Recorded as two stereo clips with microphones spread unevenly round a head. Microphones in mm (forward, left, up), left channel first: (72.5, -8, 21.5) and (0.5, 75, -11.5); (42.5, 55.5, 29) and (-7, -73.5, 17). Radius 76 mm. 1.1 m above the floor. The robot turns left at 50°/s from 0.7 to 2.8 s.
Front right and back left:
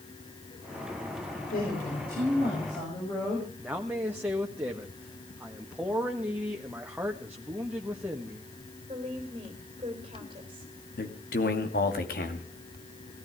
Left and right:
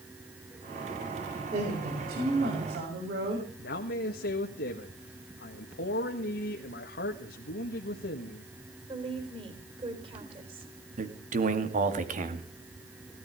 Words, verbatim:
They had been two months on the road. Now may I say with David, I am poor and needy, and my heart is wounded within me. Believe me, good Countess. They're doing all they can.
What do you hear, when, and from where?
1.5 s a woman speaking: 55° right, 7 m; by 3.5 s 120° right, 7 m
3.6 s a man speaking: 60° left, 1.6 m
8.9 s a woman speaking: 170° right, 3.5 m
11.0 s a man speaking: 80° right, 2.5 m